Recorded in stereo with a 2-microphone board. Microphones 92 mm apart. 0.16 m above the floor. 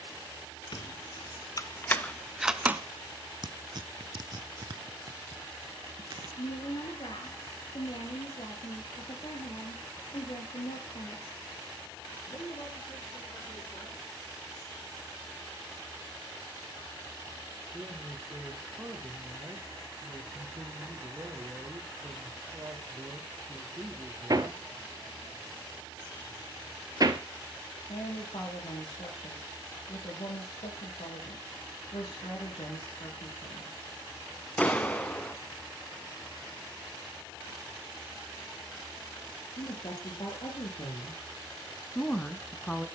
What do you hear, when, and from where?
0.7 s keys jangling: 55° left (ahead or behind), 1.2 m; by 2.8 s 20° right (ahead or behind), 0.9 m
3.4 s tearing paper: 50° right (ahead or behind), 1.0 m
6.4 s a woman speaking: 60° left (ahead or behind), 2.5 m
12.2 s a man speaking: 80° left, 9.5 m
17.7 s a man speaking: 30° right (ahead or behind), 2.5 m
24.3 s hammering: 45° right (ahead or behind), 1.1 m
27.9 s a woman speaking: 80° left, 8.5 m
34.6 s a clap: 15° left (ahead or behind), 0.9 m
39.5 s a woman speaking: 60° left (ahead or behind), 3 m
42.0 s a woman speaking: 10° left (ahead or behind), 1.3 m